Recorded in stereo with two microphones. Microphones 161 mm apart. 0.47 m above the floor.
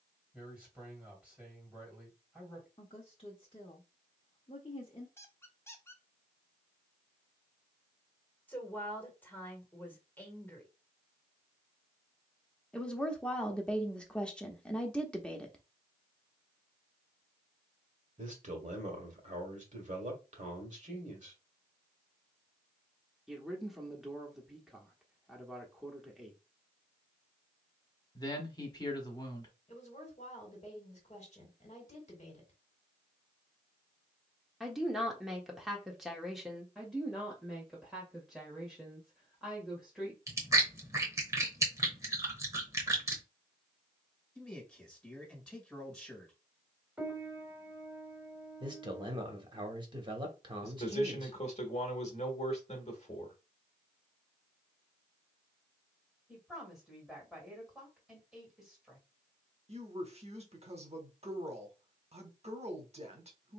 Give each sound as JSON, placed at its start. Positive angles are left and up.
{"t": 0.3, "sound": "a man speaking", "side_deg": -5, "distance_m": 2.0}
{"t": 2.8, "sound": "a woman speaking", "side_deg": 35, "distance_m": 0.8}
{"t": 5.2, "sound": "a squeak", "side_deg": 15, "distance_m": 0.6}
{"t": 8.5, "sound": "a woman speaking", "side_deg": 10, "distance_m": 1.7}
{"t": 12.7, "sound": "a woman speaking", "side_deg": 5, "distance_m": 0.8}
{"t": 18.2, "sound": "a man speaking", "side_deg": -50, "distance_m": 1.5}
{"t": 23.3, "sound": "a man speaking", "side_deg": 0, "distance_m": 0.9}
{"t": 28.1, "sound": "a man speaking", "side_deg": 25, "distance_m": 1.2}
{"t": 29.7, "sound": "a woman speaking", "side_deg": 45, "distance_m": 1.9}
{"t": 34.6, "sound": "a woman speaking", "side_deg": 0, "distance_m": 1.0}
{"t": 36.8, "sound": "a woman speaking", "side_deg": -5, "distance_m": 1.3}
{"t": 40.3, "sound": "chewing", "side_deg": -20, "distance_m": 1.0}
{"t": 44.4, "sound": "a man speaking", "side_deg": 5, "distance_m": 1.9}
{"t": 47.0, "sound": "a piano", "side_deg": -10, "distance_m": 0.7}
{"t": 48.6, "sound": "a man speaking", "side_deg": -30, "distance_m": 1.0}
{"t": 50.6, "sound": "a man speaking", "side_deg": 45, "distance_m": 1.4}
{"t": 56.3, "sound": "a woman speaking", "side_deg": -5, "distance_m": 2.0}
{"t": 59.7, "sound": "a woman speaking", "side_deg": -40, "distance_m": 1.0}